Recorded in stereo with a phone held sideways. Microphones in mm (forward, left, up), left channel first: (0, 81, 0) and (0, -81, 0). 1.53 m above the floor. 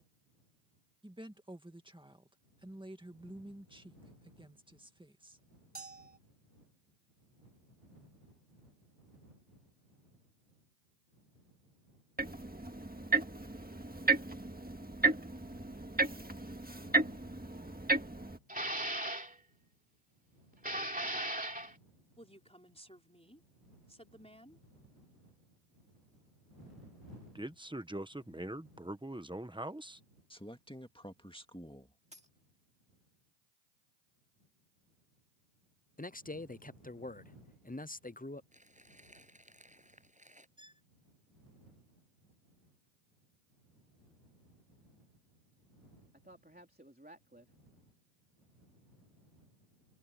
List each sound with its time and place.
1.0 s a woman speaking: 30° right (ahead or behind)
5.8 s a bell: 90° right
12.2 s ticking: 75° right (ahead or behind)
18.5 s dishes clattering: 65° right (ahead or behind)
22.2 s a woman speaking: 40° left (ahead or behind)
27.4 s a man speaking: 30° right (ahead or behind)
30.3 s a man speaking: 35° left (ahead or behind)
32.1 s a dropped coin: 45° right (ahead or behind)
36.0 s a man speaking: 60° left (ahead or behind)
38.5 s crumpling: 50° right (ahead or behind)
40.6 s a violin: 30° right (ahead or behind)
46.1 s a man speaking: 75° right (ahead or behind)